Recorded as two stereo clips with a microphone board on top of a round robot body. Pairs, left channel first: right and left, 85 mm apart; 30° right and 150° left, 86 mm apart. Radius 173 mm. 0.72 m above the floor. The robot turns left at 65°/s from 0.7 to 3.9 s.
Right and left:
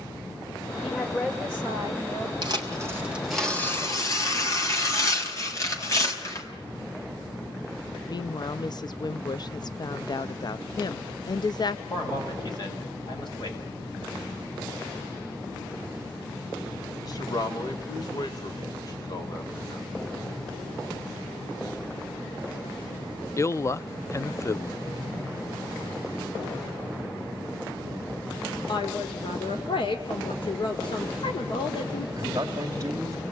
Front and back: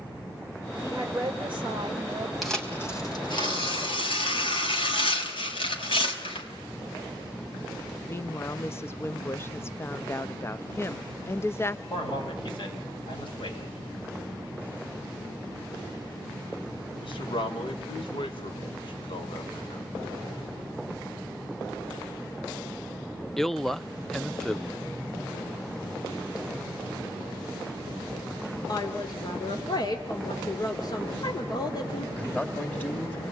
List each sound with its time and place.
0.8 s a woman speaking: 170° right, 3.5 m; by 2.3 s 90° left, 3.5 m
2.4 s tearing paper: 60° left, 4.5 m; by 6.5 s 40° right, 4.5 m
8.1 s a woman speaking: 85° right, 0.7 m
11.9 s a man speaking: 60° right, 8 m
17.0 s a man speaking: 50° right, 3 m
23.4 s a man speaking: 115° right, 0.7 m
28.7 s a woman speaking: 70° right, 2 m
32.2 s a man speaking: 35° left, 3 m